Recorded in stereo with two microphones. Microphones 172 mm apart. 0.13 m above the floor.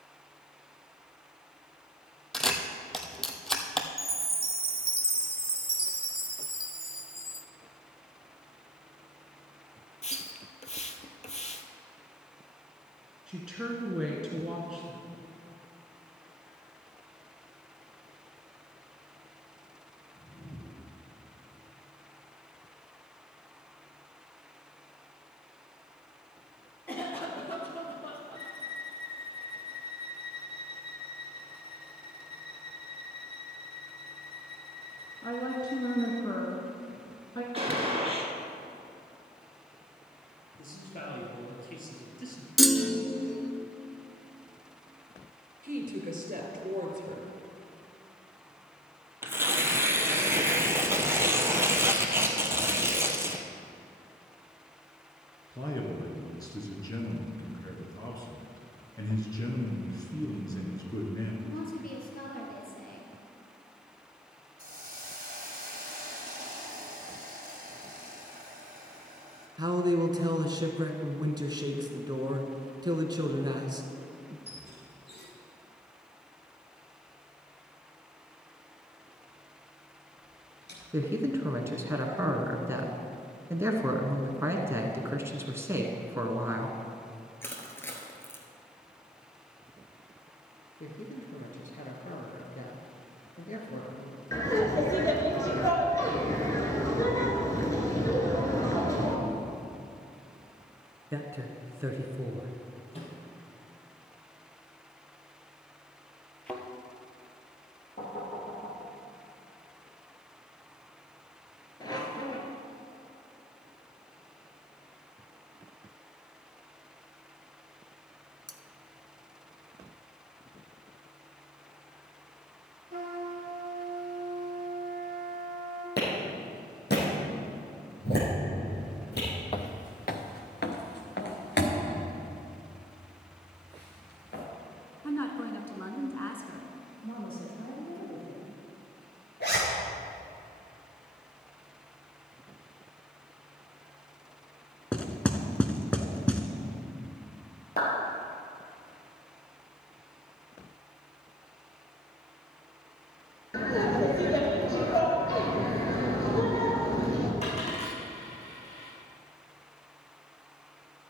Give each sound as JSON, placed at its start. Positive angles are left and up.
{"t": 2.3, "sound": "a camera shutter", "side_deg": 5, "distance_m": 1.2}
{"t": 4.0, "sound": "a chime", "side_deg": -35, "distance_m": 0.7}
{"t": 10.0, "sound": "a splash", "side_deg": 45, "distance_m": 0.9}
{"t": 13.3, "sound": "a woman speaking", "side_deg": -5, "distance_m": 1.3}
{"t": 20.1, "sound": "a whoosh", "side_deg": 30, "distance_m": 2.0}
{"t": 26.9, "sound": "a cough", "side_deg": 10, "distance_m": 2.5}
{"t": 28.4, "sound": "a violin", "side_deg": -35, "distance_m": 1.3}
{"t": 35.2, "sound": "a woman speaking", "side_deg": 25, "distance_m": 1.3}
{"t": 37.5, "sound": "a gunshot", "side_deg": -35, "distance_m": 1.8}
{"t": 40.6, "sound": "a man speaking", "side_deg": 55, "distance_m": 2.5}
{"t": 42.6, "sound": "a clunk", "side_deg": 0, "distance_m": 0.7}
{"t": 45.6, "sound": "a woman speaking", "side_deg": -50, "distance_m": 2.0}
{"t": 49.2, "sound": "tearing paper", "side_deg": -15, "distance_m": 0.9}
{"t": 55.5, "sound": "a man speaking", "side_deg": 20, "distance_m": 1.8}
{"t": 61.4, "sound": "a woman speaking", "side_deg": 60, "distance_m": 2.5}
{"t": 64.6, "sound": "a hiss", "side_deg": -50, "distance_m": 2.5}
{"t": 69.6, "sound": "a man speaking", "side_deg": -25, "distance_m": 1.1}
{"t": 74.5, "sound": "a squeak", "side_deg": 80, "distance_m": 4.0}
{"t": 80.9, "sound": "a man speaking", "side_deg": -15, "distance_m": 1.2}
{"t": 87.4, "sound": "crushing", "side_deg": 15, "distance_m": 1.5}
{"t": 90.8, "sound": "a man speaking", "side_deg": 50, "distance_m": 1.6}
{"t": 94.3, "sound": "laughter", "side_deg": 20, "distance_m": 1.9}
{"t": 101.1, "sound": "a man speaking", "side_deg": -15, "distance_m": 1.1}
{"t": 102.9, "sound": "a microwave", "side_deg": 35, "distance_m": 3.0}
{"t": 106.5, "sound": "a thud", "side_deg": 5, "distance_m": 1.4}
{"t": 108.0, "sound": "knocking", "side_deg": 55, "distance_m": 2.5}
{"t": 111.8, "sound": "a squeak", "side_deg": 25, "distance_m": 1.2}
{"t": 118.5, "sound": "cutlery clinking", "side_deg": -25, "distance_m": 0.6}
{"t": 122.9, "sound": "a trumpet", "side_deg": -50, "distance_m": 1.8}
{"t": 126.0, "sound": "a clap", "side_deg": 70, "distance_m": 4.0}
{"t": 129.5, "sound": "footsteps", "side_deg": 35, "distance_m": 1.1}
{"t": 135.0, "sound": "a woman speaking", "side_deg": 15, "distance_m": 1.2}
{"t": 137.0, "sound": "a woman speaking", "side_deg": 60, "distance_m": 3.0}
{"t": 139.4, "sound": "a zipper", "side_deg": 75, "distance_m": 3.5}
{"t": 144.9, "sound": "knocking", "side_deg": 10, "distance_m": 0.9}
{"t": 147.8, "sound": "a clap", "side_deg": 65, "distance_m": 2.5}
{"t": 153.5, "sound": "laughter", "side_deg": 20, "distance_m": 2.5}
{"t": 157.4, "sound": "a dropped coin", "side_deg": 40, "distance_m": 3.5}